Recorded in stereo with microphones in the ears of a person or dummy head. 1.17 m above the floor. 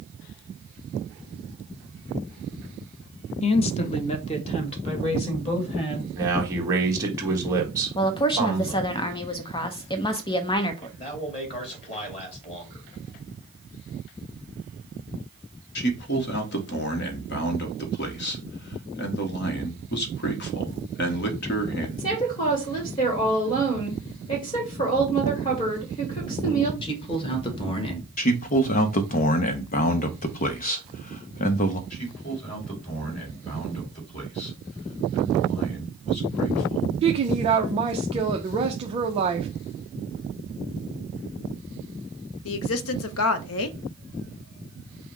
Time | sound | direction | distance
3.4 | a woman speaking | 30° left (ahead or behind) | 0.5 m
6.2 | a man speaking | 20° right (ahead or behind) | 1.3 m
8.0 | a woman speaking | 20° left (ahead or behind) | 0.7 m
11.0 | a man speaking | 35° left (ahead or behind) | 2.5 m
15.8 | a man speaking | 50° left (ahead or behind) | 1.0 m
22.0 | a woman speaking | 20° left (ahead or behind) | 1.2 m
26.8 | a man speaking | 25° left (ahead or behind) | 1.3 m
28.2 | a man speaking | 40° left (ahead or behind) | 0.6 m
31.9 | a man speaking | 30° left (ahead or behind) | 3 m
37.0 | a woman speaking | 30° right (ahead or behind) | 0.5 m
42.5 | a woman speaking | 75° left (ahead or behind) | 0.6 m